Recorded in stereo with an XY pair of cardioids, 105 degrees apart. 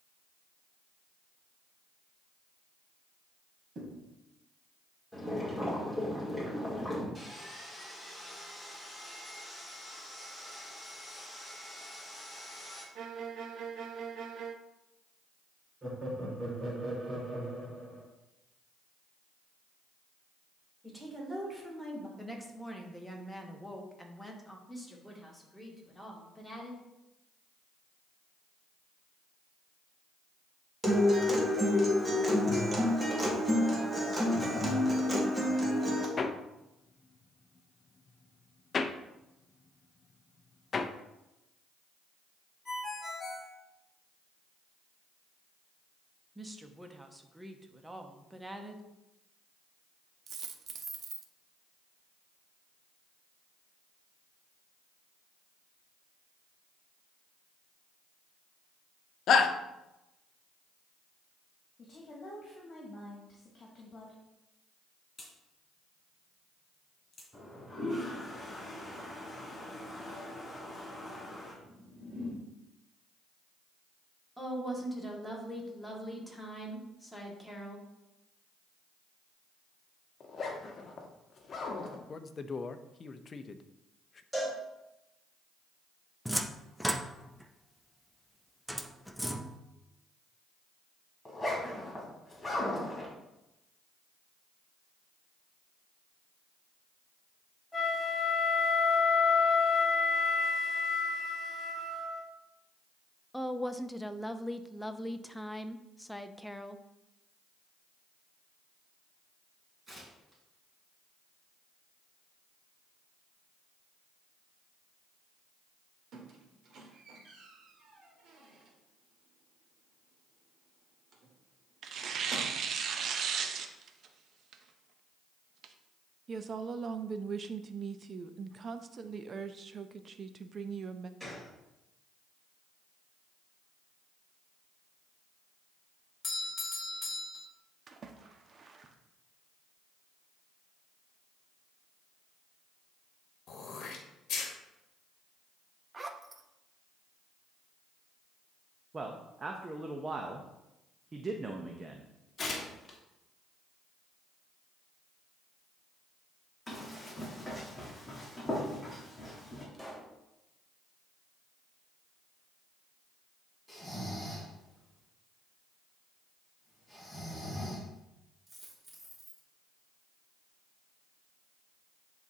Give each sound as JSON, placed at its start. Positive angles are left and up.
{"t": 3.8, "sound": "a thud", "azimuth_deg": -45, "distance_m": 2.0}
{"t": 5.1, "sound": "boiling", "azimuth_deg": 0, "distance_m": 3.0}
{"t": 7.2, "sound": "sawing", "azimuth_deg": -5, "distance_m": 3.0}
{"t": 12.9, "sound": "a violin", "azimuth_deg": -70, "distance_m": 0.6}
{"t": 15.8, "sound": "laughter", "azimuth_deg": -30, "distance_m": 1.4}
{"t": 20.8, "sound": "a woman speaking", "azimuth_deg": -10, "distance_m": 2.5}
{"t": 22.2, "sound": "a woman speaking", "azimuth_deg": 0, "distance_m": 1.4}
{"t": 24.7, "sound": "a woman speaking", "azimuth_deg": 0, "distance_m": 2.5}
{"t": 30.8, "sound": "a guitar", "azimuth_deg": -20, "distance_m": 1.6}
{"t": 36.2, "sound": "hammering", "azimuth_deg": 35, "distance_m": 0.5}
{"t": 42.6, "sound": "a ringtone", "azimuth_deg": 20, "distance_m": 1.9}
{"t": 46.4, "sound": "a woman speaking", "azimuth_deg": -10, "distance_m": 1.0}
{"t": 50.3, "sound": "a dropped coin", "azimuth_deg": -55, "distance_m": 0.8}
{"t": 59.3, "sound": "a shout", "azimuth_deg": 65, "distance_m": 0.8}
{"t": 61.8, "sound": "a woman speaking", "azimuth_deg": 45, "distance_m": 2.0}
{"t": 65.2, "sound": "a crack", "azimuth_deg": 40, "distance_m": 3.0}
{"t": 67.3, "sound": "a toilet flushing", "azimuth_deg": 15, "distance_m": 2.5}
{"t": 71.6, "sound": "a whoosh", "azimuth_deg": 10, "distance_m": 2.5}
{"t": 74.4, "sound": "a woman speaking", "azimuth_deg": -5, "distance_m": 1.9}
{"t": 80.2, "sound": "a zipper", "azimuth_deg": 45, "distance_m": 1.2}
{"t": 82.1, "sound": "a man speaking", "azimuth_deg": 35, "distance_m": 0.6}
{"t": 84.3, "sound": "a cowbell", "azimuth_deg": 0, "distance_m": 3.5}
{"t": 86.2, "sound": "a cupboard door", "azimuth_deg": 0, "distance_m": 0.5}
{"t": 91.2, "sound": "a zipper", "azimuth_deg": 10, "distance_m": 2.5}
{"t": 97.7, "sound": "a flute", "azimuth_deg": 5, "distance_m": 3.5}
{"t": 103.3, "sound": "a woman speaking", "azimuth_deg": 5, "distance_m": 0.6}
{"t": 109.9, "sound": "tearing paper", "azimuth_deg": -15, "distance_m": 3.0}
{"t": 116.1, "sound": "a squeak", "azimuth_deg": -65, "distance_m": 1.4}
{"t": 121.8, "sound": "tearing paper", "azimuth_deg": -65, "distance_m": 0.7}
{"t": 126.3, "sound": "a woman speaking", "azimuth_deg": -45, "distance_m": 0.6}
{"t": 131.2, "sound": "a gunshot", "azimuth_deg": 0, "distance_m": 3.5}
{"t": 136.2, "sound": "a doorbell", "azimuth_deg": 25, "distance_m": 1.8}
{"t": 137.9, "sound": "a splash", "azimuth_deg": -45, "distance_m": 0.8}
{"t": 143.5, "sound": "throat clearing", "azimuth_deg": 65, "distance_m": 1.2}
{"t": 145.9, "sound": "a zipper", "azimuth_deg": -30, "distance_m": 0.7}
{"t": 148.9, "sound": "a man speaking", "azimuth_deg": -30, "distance_m": 0.7}
{"t": 152.4, "sound": "tearing paper", "azimuth_deg": 30, "distance_m": 1.6}
{"t": 156.7, "sound": "running footsteps", "azimuth_deg": 10, "distance_m": 3.5}
{"t": 159.7, "sound": "a pop", "azimuth_deg": 0, "distance_m": 1.7}
{"t": 163.7, "sound": "snoring", "azimuth_deg": 0, "distance_m": 3.0}
{"t": 168.5, "sound": "a dropped coin", "azimuth_deg": -20, "distance_m": 3.0}